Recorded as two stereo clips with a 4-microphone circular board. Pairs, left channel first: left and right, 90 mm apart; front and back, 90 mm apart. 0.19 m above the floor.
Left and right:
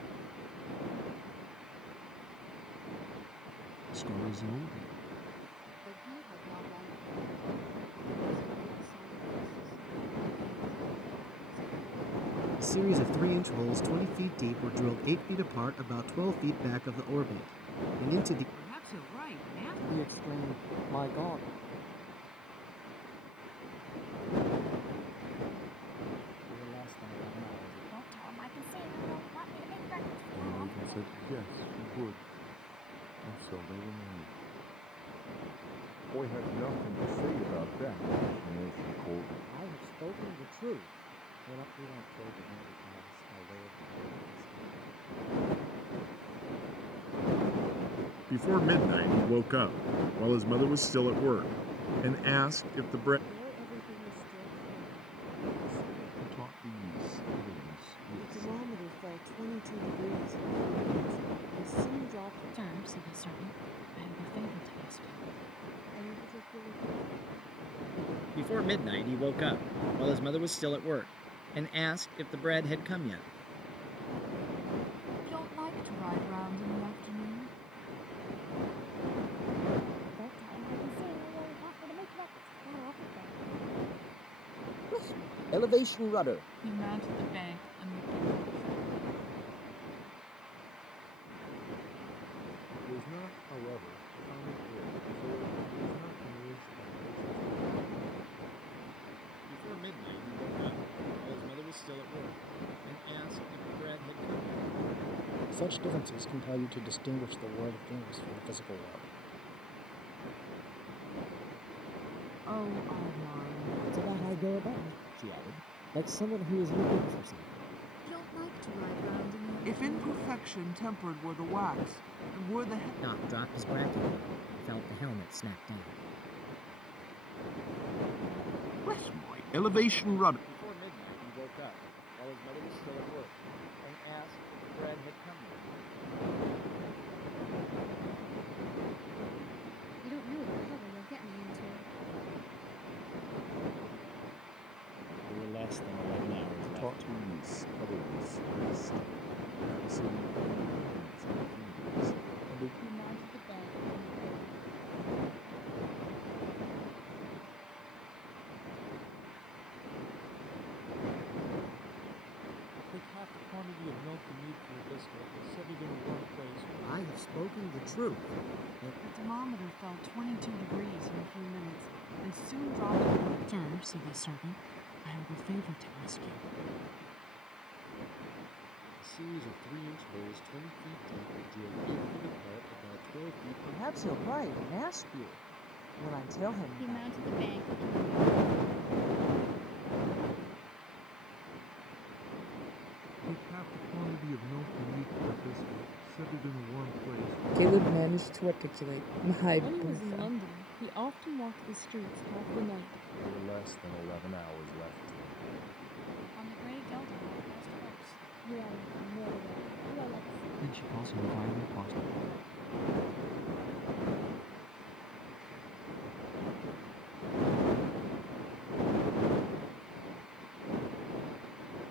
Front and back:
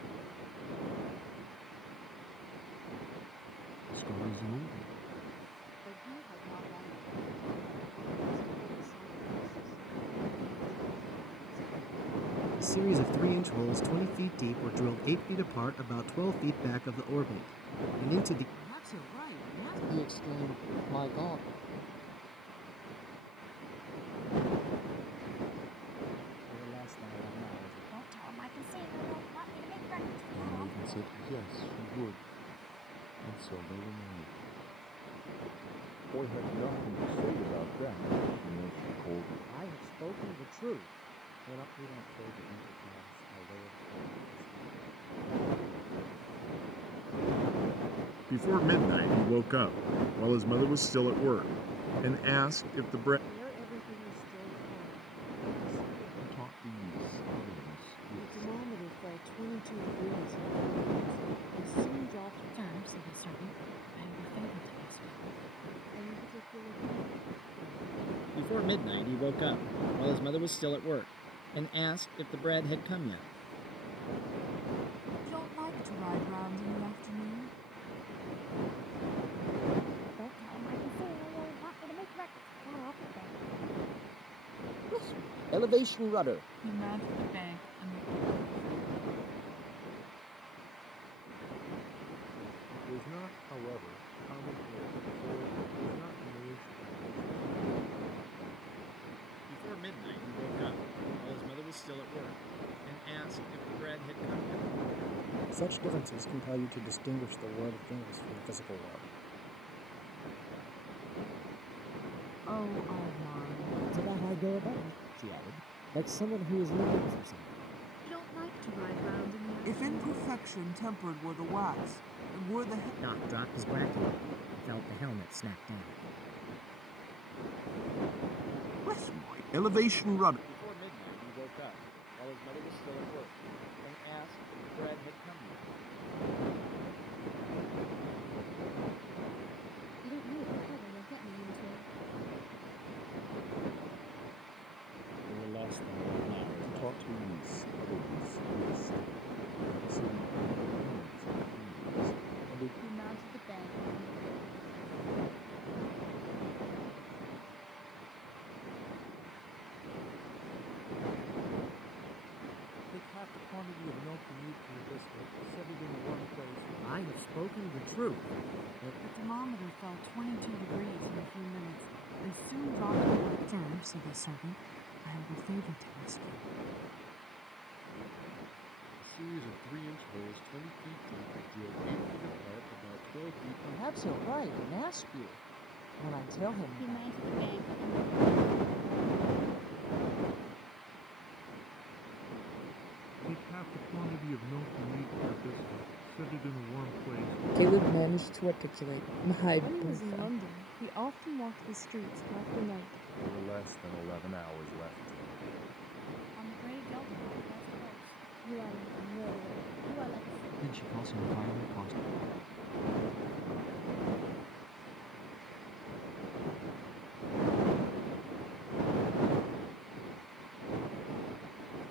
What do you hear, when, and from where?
3.9 s a man speaking: 5° right
5.8 s a woman speaking: 50° right
12.6 s a man speaking: 45° right
18.6 s a woman speaking: 20° left
19.9 s a man speaking: 25° left
26.5 s a man speaking: 60° left
27.9 s a woman speaking: 120° left
30.3 s a man speaking: 20° right
36.1 s a man speaking: 30° left
39.5 s a man speaking: 95° right
41.8 s a man speaking: 5° left
48.3 s a man speaking: 135° right
53.3 s a woman speaking: 100° right
56.2 s a man speaking: 35° right
58.2 s a woman speaking: 30° right
62.5 s a woman speaking: 35° left
66.0 s a woman speaking: 140° left
68.4 s a man speaking: 5° right
75.3 s a woman speaking: 150° right
80.2 s a woman speaking: 75° right
84.9 s a man speaking: 135° left
86.6 s a woman speaking: 165° right
92.7 s a man speaking: 70° left
99.5 s a man speaking: 90° right
105.5 s a man speaking: 60° left
112.5 s a woman speaking: 70° right
113.9 s a man speaking: 130° right
118.1 s a woman speaking: 75° left
119.7 s a woman speaking: 160° right
123.0 s a man speaking: 130° left
128.9 s a man speaking: 150° left
130.5 s a man speaking: 45° left
140.0 s a woman speaking: 5° left
145.3 s a man speaking: 175° left
146.6 s a man speaking: straight ahead
152.8 s a woman speaking: 90° left
162.9 s a man speaking: 60° right
166.8 s a man speaking: 65° left
169.0 s a woman speaking: 35° right
173.5 s a woman speaking: 165° left
179.0 s a man speaking: 70° left
183.7 s a woman speaking: 35° left
186.8 s a woman speaking: 5° left
193.3 s a man speaking: 60° right
197.6 s a woman speaking: 45° right
199.6 s a woman speaking: 120° right
203.2 s a man speaking: 70° left
206.4 s a woman speaking: 165° left
208.4 s a woman speaking: 95° left
210.6 s a man speaking: 50° left